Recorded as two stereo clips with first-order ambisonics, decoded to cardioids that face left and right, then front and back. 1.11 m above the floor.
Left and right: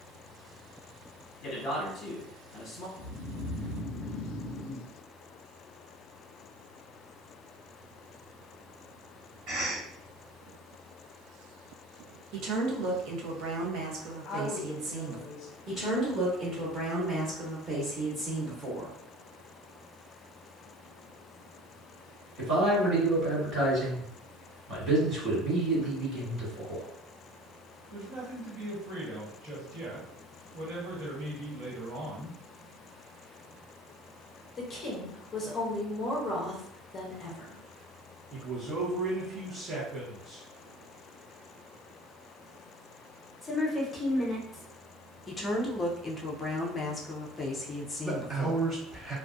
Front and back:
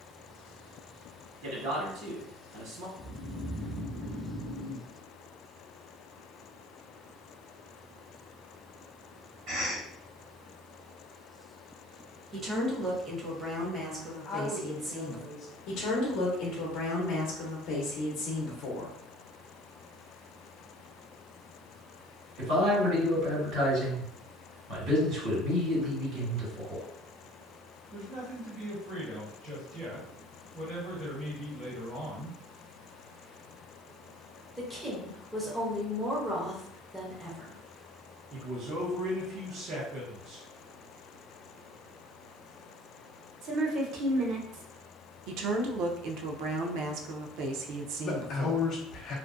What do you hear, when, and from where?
1.4 s a man speaking: 150° left, 1.0 m
3.0 s snoring: 115° left, 0.7 m
9.5 s a cough: 140° right, 1.6 m
12.3 s a woman speaking: 115° right, 0.7 m
14.2 s a woman speaking: 50° left, 0.7 m
15.7 s a woman speaking: 20° right, 0.7 m
22.4 s a man speaking: 145° right, 1.7 m
27.9 s a man speaking: 110° right, 1.4 m
34.6 s a woman speaking: 105° left, 0.7 m
38.3 s a man speaking: 150° right, 0.8 m
43.4 s a woman speaking: 165° left, 0.7 m
45.3 s a woman speaking: 165° left, 0.5 m
48.0 s a man speaking: 30° right, 0.6 m